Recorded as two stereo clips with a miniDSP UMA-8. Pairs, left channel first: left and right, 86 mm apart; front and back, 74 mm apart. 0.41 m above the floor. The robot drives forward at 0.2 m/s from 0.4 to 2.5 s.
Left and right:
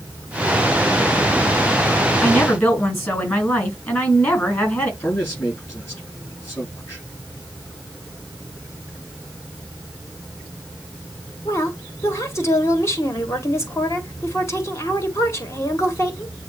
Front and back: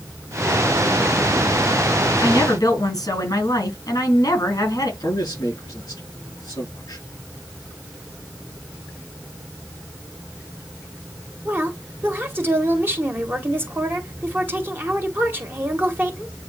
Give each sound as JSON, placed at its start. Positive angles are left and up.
{"t": 2.2, "sound": "a woman speaking", "azimuth_deg": 25, "distance_m": 4.0}
{"t": 5.0, "sound": "a man speaking", "azimuth_deg": 30, "distance_m": 7.0}
{"t": 11.4, "sound": "a woman speaking", "azimuth_deg": 130, "distance_m": 2.0}